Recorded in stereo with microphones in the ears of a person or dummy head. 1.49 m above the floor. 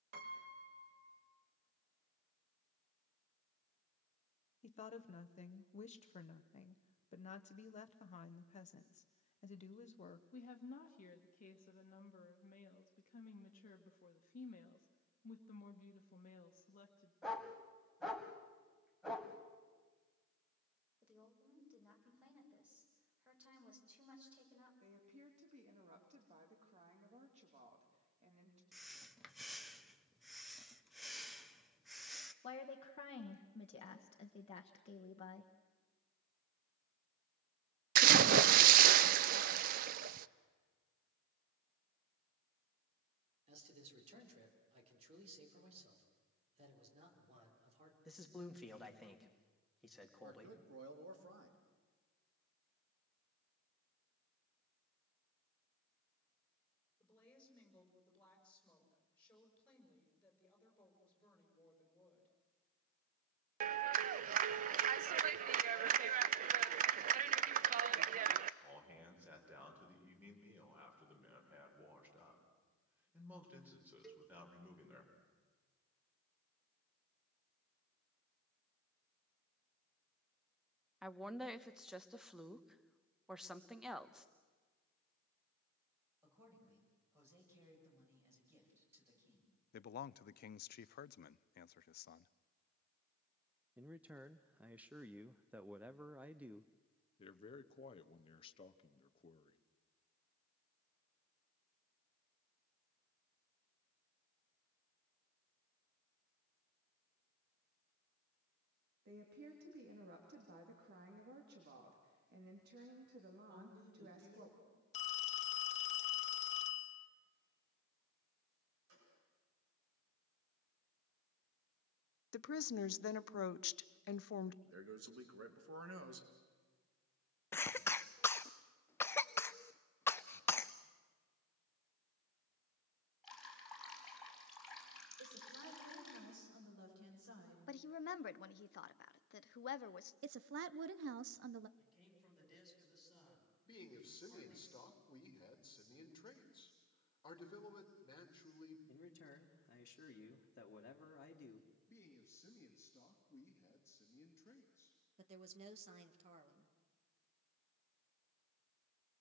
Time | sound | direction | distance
0.1 | a piano | 45° right (ahead or behind) | 2.5 m
4.6 | a woman speaking | 45° left (ahead or behind) | 0.9 m
10.3 | a woman speaking | 50° left (ahead or behind) | 1.5 m
17.2 | a dog barking | 5° left (ahead or behind) | 2.5 m
21.0 | a woman speaking | 15° right (ahead or behind) | 6 m
24.8 | a woman speaking | 30° right (ahead or behind) | 3.5 m
28.7 | breathing | centre (ahead or behind) | 1.0 m
32.4 | a woman speaking | 40° left (ahead or behind) | 1.3 m
38.0 | a splash | 55° right (ahead or behind) | 0.7 m
43.5 | a man speaking | 40° right (ahead or behind) | 5 m
48.0 | a man speaking | 5° left (ahead or behind) | 2.5 m
50.2 | a man speaking | 80° right | 3.5 m
57.0 | a woman speaking | 5° left (ahead or behind) | 6.5 m
63.6 | a clap | 40° right (ahead or behind) | 0.5 m
68.6 | a man speaking | 15° right (ahead or behind) | 5 m
74.0 | a cowbell | 5° right (ahead or behind) | 1.3 m
81.0 | a woman speaking | 5° left (ahead or behind) | 1.1 m
86.2 | a man speaking | 20° right (ahead or behind) | 8 m
89.7 | a man speaking | 60° left (ahead or behind) | 0.5 m
93.8 | a man speaking | 5° right (ahead or behind) | 0.5 m
97.2 | a man speaking | 25° left (ahead or behind) | 1.0 m
109.0 | a woman speaking | 50° right (ahead or behind) | 3 m
113.5 | a woman speaking | 25° right (ahead or behind) | 6.5 m
114.9 | a phone ringing | 35° left (ahead or behind) | 1.5 m
118.9 | a gunshot | 85° right | 9 m
122.3 | a woman speaking | 75° left (ahead or behind) | 0.7 m
124.6 | a man speaking | 85° right | 2.5 m
127.5 | a cough | 20° left (ahead or behind) | 0.6 m
133.2 | dripping | centre (ahead or behind) | 7.5 m
135.2 | a woman speaking | 75° right (ahead or behind) | 7.5 m
137.7 | a woman speaking | 55° left (ahead or behind) | 0.7 m
140.2 | a woman speaking | 65° right (ahead or behind) | 0.6 m
141.8 | a man speaking | 5° right (ahead or behind) | 10 m
143.7 | a man speaking | 30° left (ahead or behind) | 2.5 m
148.9 | a man speaking | 50° left (ahead or behind) | 1.7 m
151.9 | a man speaking | 10° left (ahead or behind) | 2.5 m
155.2 | a woman speaking | 45° right (ahead or behind) | 1.8 m